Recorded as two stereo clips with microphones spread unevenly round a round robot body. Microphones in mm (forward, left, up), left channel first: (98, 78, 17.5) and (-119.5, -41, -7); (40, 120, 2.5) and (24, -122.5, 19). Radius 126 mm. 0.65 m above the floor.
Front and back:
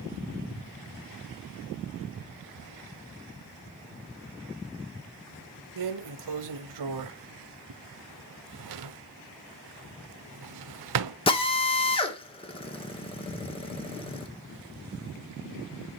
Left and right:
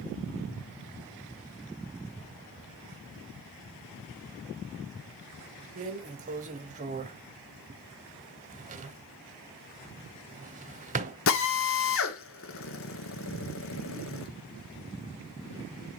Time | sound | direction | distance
5.8 | a drawer | 155° right | 1.0 m
11.3 | a drill | 100° left | 2.0 m